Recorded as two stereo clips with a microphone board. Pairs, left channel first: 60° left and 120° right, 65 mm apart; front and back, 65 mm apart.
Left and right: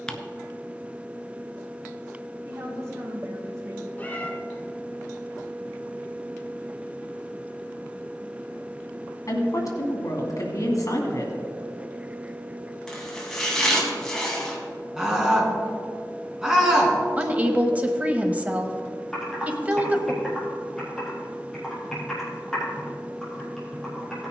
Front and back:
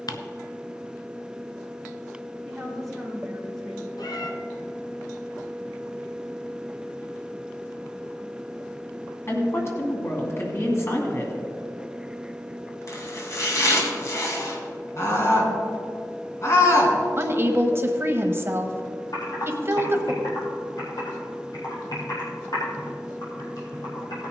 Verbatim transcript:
And what in the world could be inside of it? Ah! Ah! Unable to free himself, he filled the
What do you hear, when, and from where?
0.1 s ticking: 20° right, 0.8 m
2.5 s a woman speaking: 90° right, 3 m
4.0 s a cat meowing: 5° right, 1.3 m
9.3 s a woman speaking: 40° left, 2 m
12.9 s chopping: 25° right, 2.5 m
15.0 s a scream: 40° right, 3 m
17.2 s a woman speaking: 175° right, 1.1 m
19.1 s typing on a keyboard: 30° right, 3.5 m